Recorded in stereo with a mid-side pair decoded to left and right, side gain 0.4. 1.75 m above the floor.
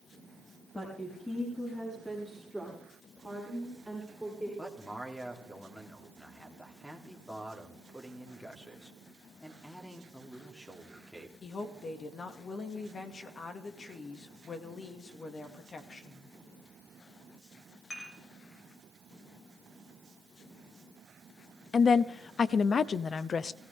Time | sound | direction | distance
0.7 | a woman speaking | 25° left | 4 m
4.6 | a man speaking | 15° left | 3.5 m
11.4 | a woman speaking | 50° left | 2.5 m
17.9 | dishes clattering | 45° left | 6.5 m
21.7 | a woman speaking | 55° left | 0.7 m